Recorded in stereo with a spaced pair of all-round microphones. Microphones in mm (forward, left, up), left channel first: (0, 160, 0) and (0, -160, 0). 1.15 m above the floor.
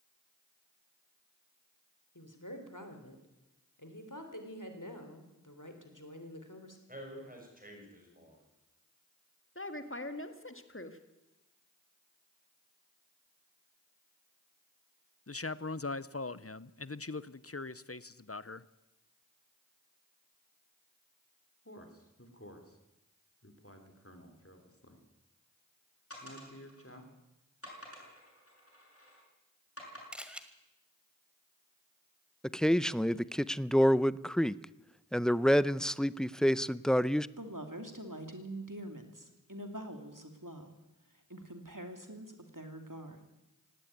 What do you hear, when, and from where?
2.1 s a woman speaking: 70° left (ahead or behind), 3.5 m
6.9 s a man speaking: 25° right (ahead or behind), 6.5 m
9.6 s a woman speaking: 40° left (ahead or behind), 1.7 m
15.3 s a man speaking: 45° left (ahead or behind), 0.7 m
21.6 s a man speaking: 45° left (ahead or behind), 3.5 m
26.1 s a dropped coin: 45° left (ahead or behind), 7 m
30.1 s a camera shutter: 5° right (ahead or behind), 1.6 m
32.4 s a man speaking: centre (ahead or behind), 0.5 m
37.4 s a woman speaking: 75° right (ahead or behind), 3 m